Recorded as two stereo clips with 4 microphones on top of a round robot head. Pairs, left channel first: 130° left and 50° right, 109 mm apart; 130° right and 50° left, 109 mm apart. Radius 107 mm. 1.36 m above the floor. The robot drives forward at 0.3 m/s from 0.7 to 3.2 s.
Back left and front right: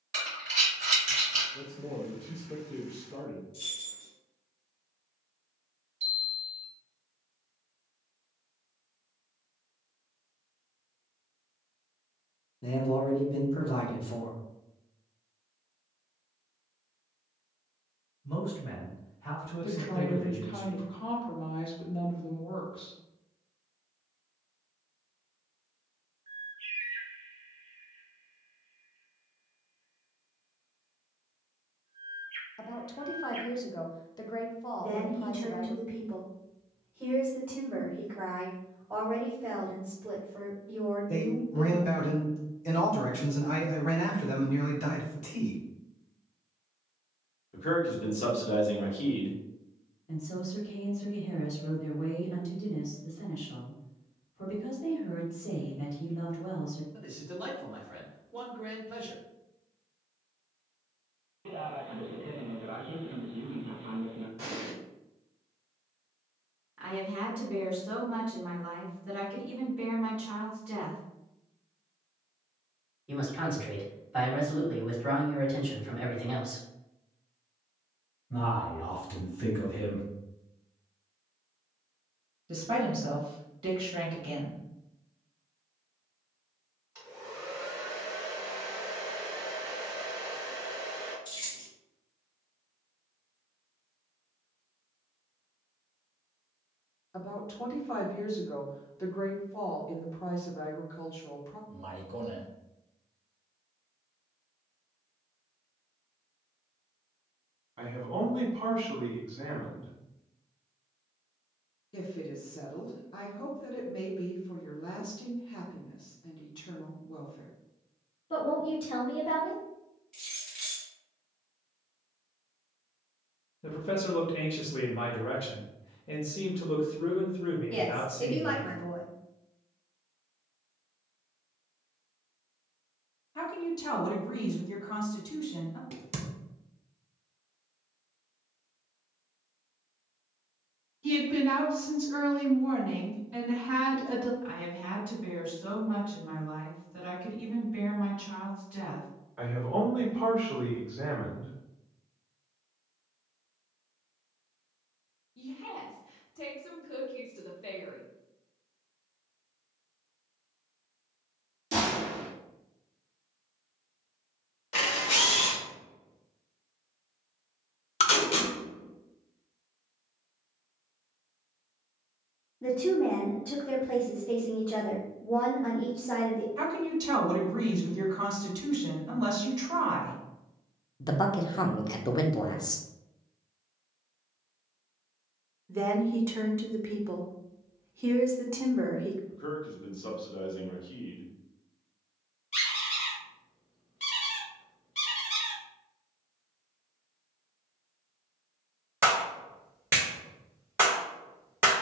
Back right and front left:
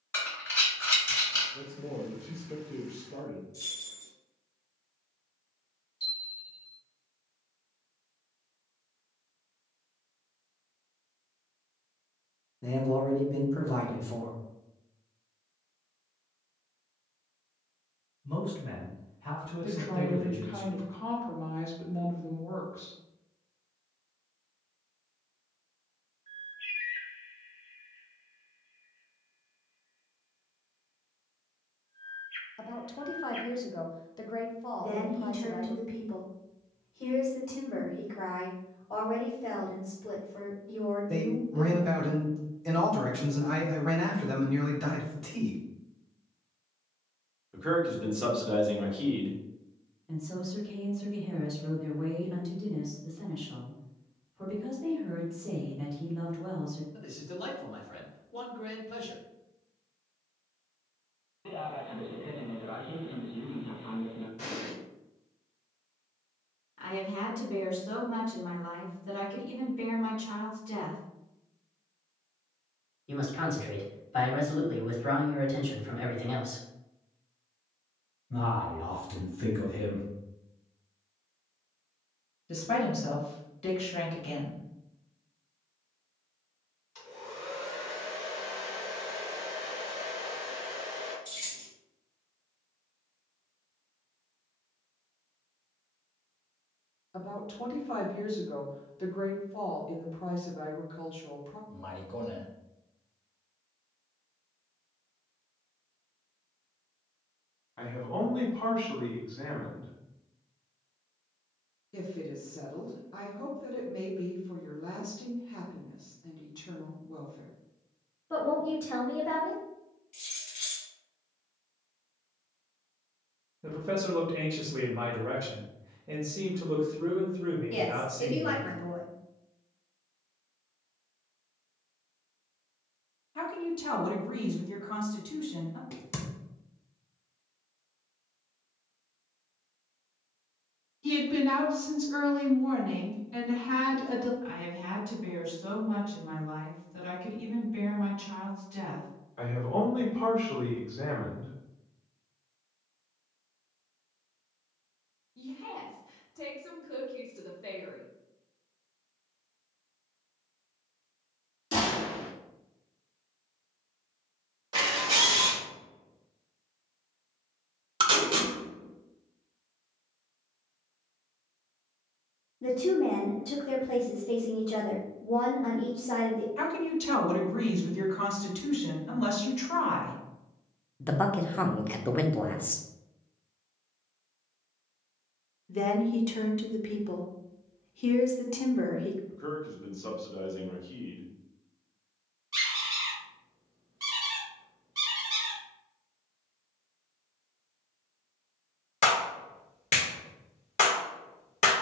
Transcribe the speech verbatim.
Once more, the two spectators started. They have already been provided for. Most men have to They accept try every privileges. kind of compromise, but none of them works. About twenty-five years ago, the Great Fall and the Then he price of turned to agri- the people. Here is the timber, he cried, already felled and split for your They new ran home. about in, in all directions, and I, I ran after them and nearly died of fatigue. Kirk has been subsidizing Rakid. And so Sir Kay and Sir Gaheris rode their way unto Dinas the Seneschal, for because they heard say that he loved well Sir. But this is delightful, my friend. One grand pleasure. I have had to bear so much in my life that I could even bear my child's death. You must concentrate by resolutely withdrawing your attention from everything else. I often think of him. Despite himself, Dick shrank again. About twenty-five years ago, the great fall in the price of agricultural products. Maricona. I have only partially examined. If it is settled, I hope that it may be for your lasting happiness and eternal welfare. But won't you tell me about it? The professor looked anxiously in my direction and seemed to look through and through me yes, without seeing if you me. like my boy. How can you tell what agrees with your constitution? He had been out since early morning and had a del- I have had to bear so much in my life that I could even bear my child's death. I have only partially examined. Yes, take some cookies to the ferry. The two men took their places facing each other, one on each side of the... How can you tell what agrees with your constitution unless you try? The bucket hung at the windlass. Then he turned to the people. Here is the timber, he... Kirk has been subsidizing Rakid.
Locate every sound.
0.1 s breathing: 55° right, 1.9 m; by 1.4 s 65° right, 1.8 m
1.5 s a man speaking: 140° right, 1.1 m; by 3.4 s 150° right, 1.5 m
3.5 s keys jangling: 170° left, 0.6 m
6.0 s a chime: 80° right, 1.9 m
12.6 s a man speaking: 165° left, 0.6 m
18.2 s a man speaking: 160° right, 1.3 m
19.6 s a woman speaking: 165° left, 1.0 m
26.3 s a bird: 85° right, 0.8 m
32.6 s a woman speaking: straight behind, 0.6 m
34.8 s a woman speaking: 130° right, 1.7 m
41.1 s a man speaking: 145° left, 1.2 m
47.5 s a man speaking: 135° left, 0.9 m
50.1 s a woman speaking: 145° left, 1.2 m
56.9 s a man speaking: 125° right, 1.3 m
61.5 s a man speaking: 80° right, 0.9 m
64.4 s an explosion: 115° right, 0.8 m
66.8 s a woman speaking: 130° right, 1.0 m
73.1 s a man speaking: 130° right, 1.5 m
78.3 s a man speaking: 160° right, 1.4 m
82.5 s a woman speaking: 100° right, 1.1 m
87.0 s a hair dryer: 120° right, 1.9 m
91.2 s keys jangling: straight behind, 1.3 m
97.1 s a woman speaking: 165° right, 0.7 m
101.7 s a man speaking: 70° right, 0.9 m
107.8 s a man speaking: 85° right, 1.2 m
111.9 s a woman speaking: 175° left, 0.5 m
118.3 s a woman speaking: 165° left, 1.0 m
120.1 s keys jangling: 145° right, 0.6 m
123.6 s a man speaking: 110° left, 0.6 m
127.7 s a woman speaking: 150° right, 0.7 m
133.3 s a woman speaking: 175° right, 0.9 m
135.9 s a crack: 60° right, 0.6 m
141.0 s a woman speaking: 125° right, 1.9 m
144.4 s a woman speaking: 130° right, 2.0 m
149.4 s a man speaking: 130° right, 1.6 m
155.4 s a woman speaking: 170° left, 0.6 m
161.7 s a gunshot: 80° right, 1.4 m
164.7 s a camera shutter: 105° left, 0.6 m
168.0 s tape being pulled: 100° left, 0.6 m
172.6 s a woman speaking: 155° right, 0.5 m
176.6 s a woman speaking: 105° right, 1.0 m
181.0 s a man speaking: 165° left, 0.5 m
185.7 s a woman speaking: 120° right, 0.6 m
189.3 s a man speaking: 175° left, 0.8 m
192.5 s a squeak: 110° left, 0.5 m
199.0 s a clap: 120° right, 1.1 m